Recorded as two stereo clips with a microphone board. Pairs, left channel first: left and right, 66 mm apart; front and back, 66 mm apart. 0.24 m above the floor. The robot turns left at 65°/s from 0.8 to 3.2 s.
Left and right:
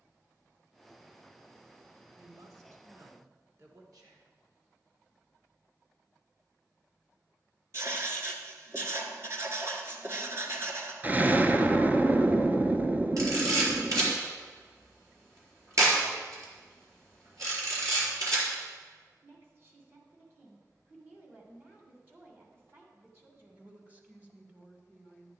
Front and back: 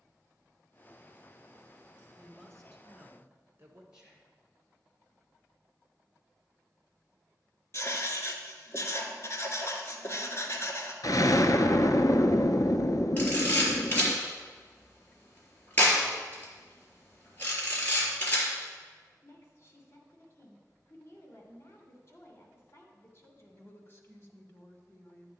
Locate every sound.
2.2 s a woman speaking: 60° right, 2 m; by 3.8 s 125° right, 2 m
3.9 s whispering: 100° right, 3.5 m
7.7 s writing: 45° right, 1.5 m
11.0 s an explosion: 25° right, 0.7 m
13.2 s a camera shutter: 60° right, 4 m
19.2 s a woman speaking: 40° right, 2.5 m
23.5 s a woman speaking: 35° right, 1.7 m